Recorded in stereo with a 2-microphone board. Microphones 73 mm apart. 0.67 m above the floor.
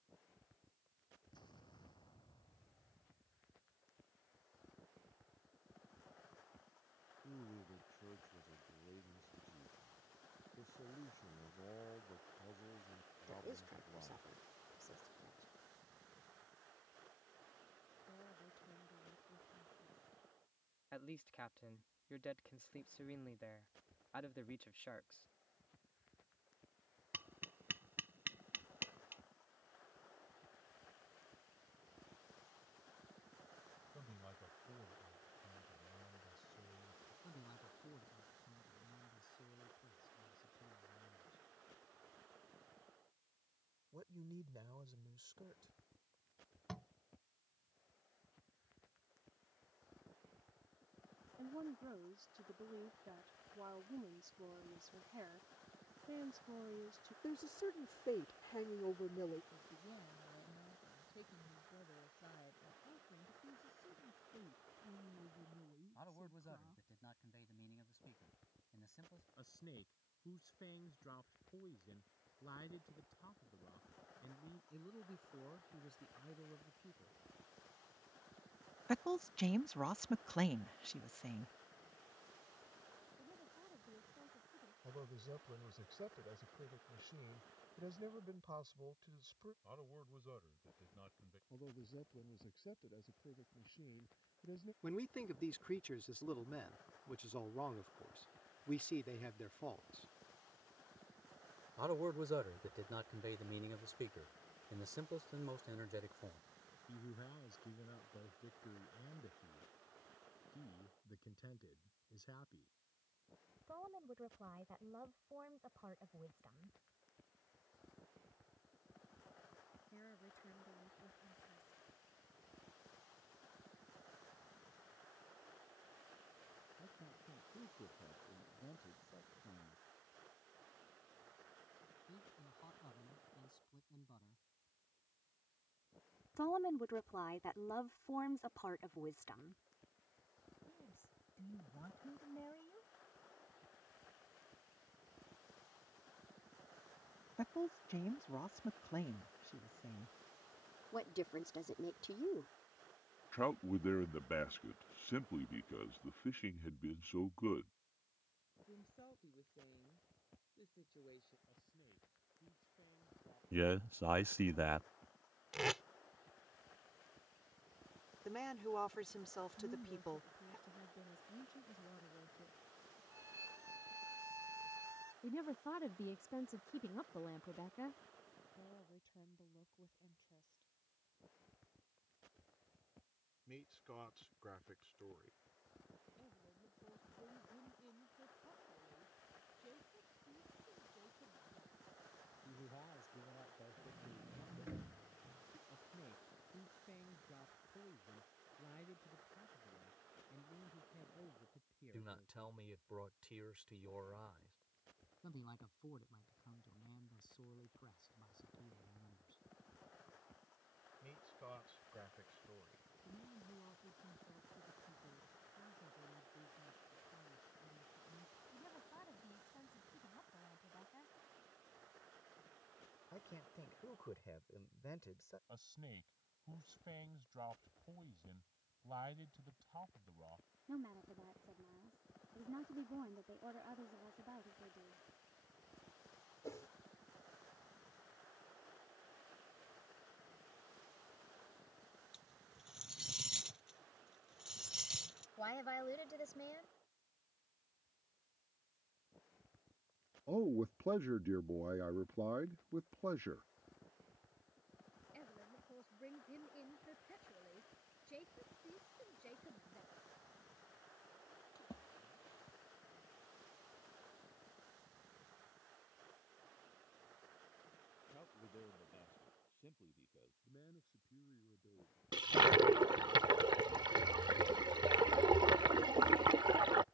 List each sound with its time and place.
1.3 s an explosion: 80° left
7.2 s a man speaking: 45° left (ahead or behind)
13.3 s a woman speaking: 50° right (ahead or behind)
18.1 s a woman speaking: 65° left (ahead or behind)
20.9 s a man speaking: 20° left (ahead or behind)
27.1 s tapping: 30° right (ahead or behind)
33.9 s a man speaking: 5° left (ahead or behind)
37.2 s a man speaking: 75° left (ahead or behind)
43.9 s a man speaking: 70° right (ahead or behind)
46.7 s tapping: 5° left (ahead or behind)
51.4 s a woman speaking: 60° right (ahead or behind)
57.2 s a woman speaking: 65° left (ahead or behind)
59.5 s a woman speaking: 80° left
63.4 s a woman speaking: 40° right (ahead or behind)
66.0 s a man speaking: 45° left (ahead or behind)
69.4 s a man speaking: 55° left (ahead or behind)
74.7 s a man speaking: 10° left (ahead or behind)
78.9 s a woman speaking: 5° left (ahead or behind)
83.2 s a woman speaking: 35° right (ahead or behind)
84.8 s a man speaking: 70° right (ahead or behind)
89.6 s a man speaking: 20° right (ahead or behind)
91.5 s a man speaking: 80° left
94.8 s a man speaking: 20° left (ahead or behind)
101.8 s a man speaking: 50° right (ahead or behind)
106.9 s a man speaking: 70° left (ahead or behind)
113.7 s a woman speaking: 30° right (ahead or behind)
119.9 s a woman speaking: 40° left (ahead or behind)
126.8 s a man speaking: 55° left (ahead or behind)
132.1 s a man speaking: 85° left
136.4 s a woman speaking: 40° left (ahead or behind)
140.7 s a woman speaking: 35° left (ahead or behind)
147.4 s a woman speaking: 40° left (ahead or behind)
150.9 s a woman speaking: 55° left (ahead or behind)
153.3 s a man speaking: 30° left (ahead or behind)
158.7 s a woman speaking: 80° left
161.5 s a man speaking: 80° left
163.5 s a man speaking: 30° right (ahead or behind)
165.5 s tape being pulled: 5° right (ahead or behind)
168.2 s a woman speaking: 5° left (ahead or behind)
169.6 s a woman speaking: 60° left (ahead or behind)
173.1 s a violin: 40° right (ahead or behind)
175.2 s a woman speaking: 35° left (ahead or behind)
178.6 s a woman speaking: 70° left (ahead or behind)
183.5 s a man speaking: 10° right (ahead or behind)
186.2 s a woman speaking: 5° right (ahead or behind)
192.4 s a man speaking: 50° left (ahead or behind)
193.8 s a sliding door: 30° right (ahead or behind)
195.7 s a man speaking: 25° left (ahead or behind)
201.9 s a man speaking: 15° right (ahead or behind)
205.2 s a man speaking: 80° left
211.0 s a man speaking: 15° right (ahead or behind)
213.1 s a woman speaking: 65° left (ahead or behind)
218.5 s a woman speaking: 25° left (ahead or behind)
223.1 s a man speaking: 45° left (ahead or behind)
225.5 s a man speaking: 80° right
230.7 s a woman speaking: 60° right (ahead or behind)
236.4 s a whoosh: 45° left (ahead or behind)
242.1 s cutlery clinking: 10° right (ahead or behind)
245.4 s a woman speaking: 50° left (ahead or behind)
250.3 s a man speaking: 35° right (ahead or behind)
255.1 s a woman speaking: 15° left (ahead or behind)
261.6 s a splash: 55° left (ahead or behind)
268.1 s a man speaking: 30° left (ahead or behind)
270.4 s a man speaking: 80° left
272.1 s a toilet flushing: 75° right (ahead or behind)